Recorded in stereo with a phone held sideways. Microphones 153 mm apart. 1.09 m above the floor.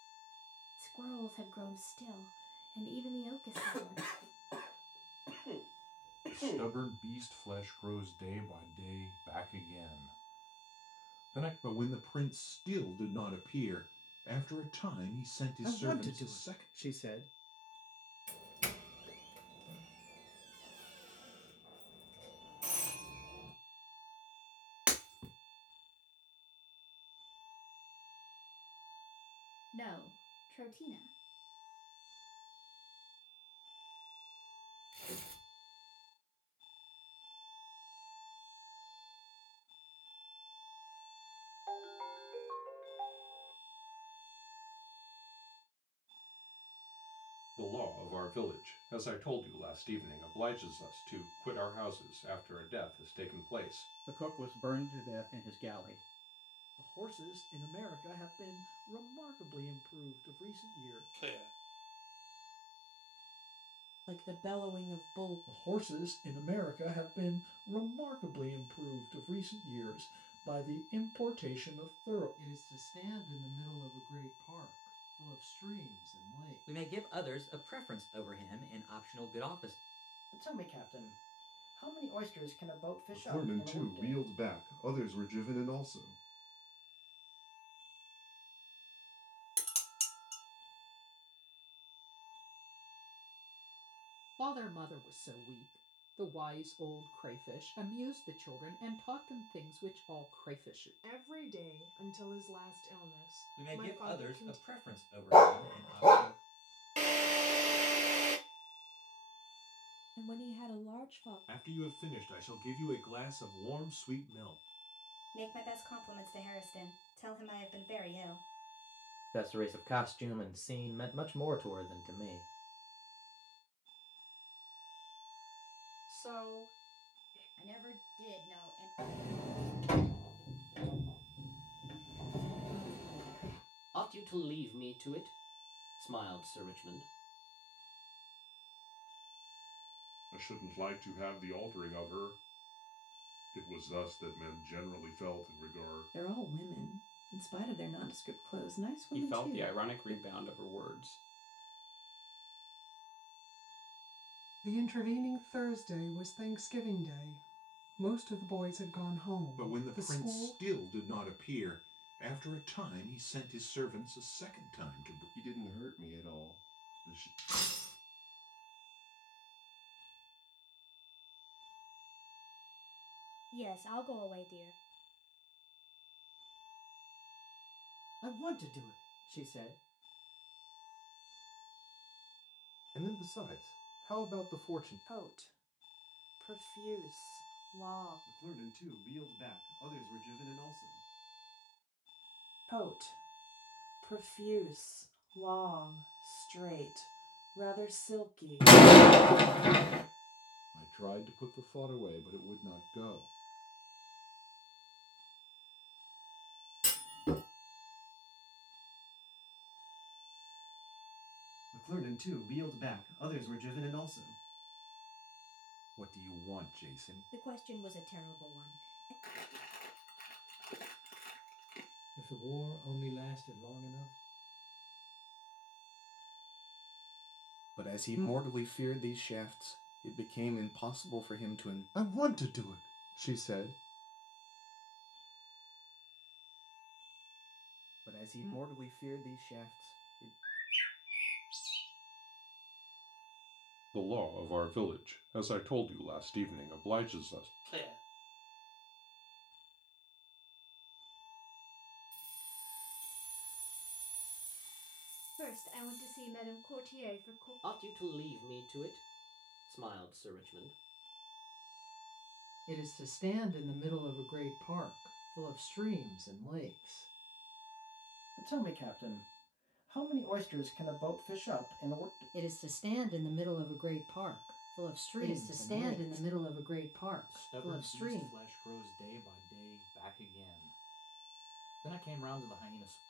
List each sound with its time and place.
0.8 s a woman speaking: 15° left (ahead or behind), 0.8 m
3.5 s a cough: centre (ahead or behind), 1.0 m
6.3 s a man speaking: 15° right (ahead or behind), 1.1 m
11.6 s a man speaking: 30° left (ahead or behind), 0.5 m
15.6 s a man speaking: 85° left, 0.7 m
18.3 s a doorbell: 55° right (ahead or behind), 0.8 m
24.9 s breaking glass: 10° right (ahead or behind), 1.0 m
29.7 s a woman speaking: 65° left (ahead or behind), 0.9 m
34.9 s tearing paper: 80° right, 0.6 m
41.7 s a ringtone: 10° right (ahead or behind), 0.8 m
47.6 s a man speaking: 60° left (ahead or behind), 1.3 m
54.1 s a man speaking: 10° right (ahead or behind), 0.5 m
56.8 s a man speaking: 5° left (ahead or behind), 0.8 m
61.1 s a man speaking: 45° right (ahead or behind), 0.5 m
64.1 s a woman speaking: 25° right (ahead or behind), 0.6 m
65.5 s a man speaking: 65° right (ahead or behind), 0.8 m
72.4 s a woman speaking: 25° left (ahead or behind), 1.1 m
76.7 s a man speaking: 5° left (ahead or behind), 0.8 m
80.3 s a man speaking: 60° left (ahead or behind), 1.4 m
83.1 s a man speaking: 20° left (ahead or behind), 0.9 m
89.6 s dishes clattering: 40° left (ahead or behind), 1.0 m
94.4 s a woman speaking: 40° right (ahead or behind), 0.5 m
101.0 s a woman speaking: 25° right (ahead or behind), 0.7 m
103.6 s a man speaking: 55° left (ahead or behind), 1.3 m
105.3 s a dog barking: 30° left (ahead or behind), 1.4 m
107.0 s a drill: 50° right (ahead or behind), 0.8 m
110.2 s a woman speaking: 40° left (ahead or behind), 0.7 m
111.5 s a man speaking: 30° left (ahead or behind), 1.2 m
115.3 s a woman speaking: 50° left (ahead or behind), 1.3 m
119.3 s a man speaking: 5° left (ahead or behind), 0.6 m
126.1 s a woman speaking: 5° right (ahead or behind), 1.0 m
127.6 s a woman speaking: 75° left (ahead or behind), 1.4 m
129.0 s a sliding door: 45° left (ahead or behind), 1.3 m
133.9 s a man speaking: 55° left (ahead or behind), 1.3 m
140.3 s a man speaking: 70° left (ahead or behind), 0.8 m
146.1 s a woman speaking: 55° left (ahead or behind), 1.0 m
149.1 s a man speaking: 45° left (ahead or behind), 0.8 m
154.6 s a woman speaking: 5° right (ahead or behind), 1.1 m
159.6 s a man speaking: 60° left (ahead or behind), 1.4 m
165.3 s a man speaking: 60° left (ahead or behind), 1.6 m
167.4 s a dropped coin: 35° left (ahead or behind), 1.6 m
173.5 s a woman speaking: 50° left (ahead or behind), 0.5 m
178.2 s a man speaking: 35° left (ahead or behind), 0.8 m
182.9 s a man speaking: 20° left (ahead or behind), 0.7 m
185.1 s a woman speaking: centre (ahead or behind), 0.7 m
188.3 s a man speaking: 65° left (ahead or behind), 1.2 m
192.7 s a woman speaking: 60° left (ahead or behind), 1.1 m
198.6 s a door slam: 35° left (ahead or behind), 0.5 m
200.7 s a man speaking: 40° left (ahead or behind), 0.6 m
206.8 s a clunk: 60° left (ahead or behind), 1.5 m
211.7 s a man speaking: 60° left (ahead or behind), 1.2 m
216.0 s a man speaking: 20° right (ahead or behind), 0.6 m
217.3 s a woman speaking: 65° left (ahead or behind), 0.7 m
219.2 s crumpling: 80° left, 0.6 m
222.2 s a man speaking: 80° left, 1.4 m
227.8 s a man speaking: 35° left (ahead or behind), 0.5 m
231.9 s a man speaking: 25° left (ahead or behind), 0.5 m
238.1 s a man speaking: 15° left (ahead or behind), 0.5 m
240.4 s a bird: 30° left (ahead or behind), 0.5 m
243.9 s a man speaking: 40° right (ahead or behind), 0.5 m
247.7 s a man speaking: 35° right (ahead or behind), 0.8 m
252.1 s keys jangling: 30° left (ahead or behind), 0.7 m
255.4 s a woman speaking: 50° left (ahead or behind), 1.0 m
257.6 s a man speaking: 10° right (ahead or behind), 0.8 m
262.7 s a woman speaking: 65° right (ahead or behind), 0.7 m
268.4 s a man speaking: 50° left (ahead or behind), 1.3 m
272.3 s a woman speaking: 40° right (ahead or behind), 0.5 m
275.2 s a woman speaking: 25° right (ahead or behind), 0.7 m
277.3 s a man speaking: 40° left (ahead or behind), 0.9 m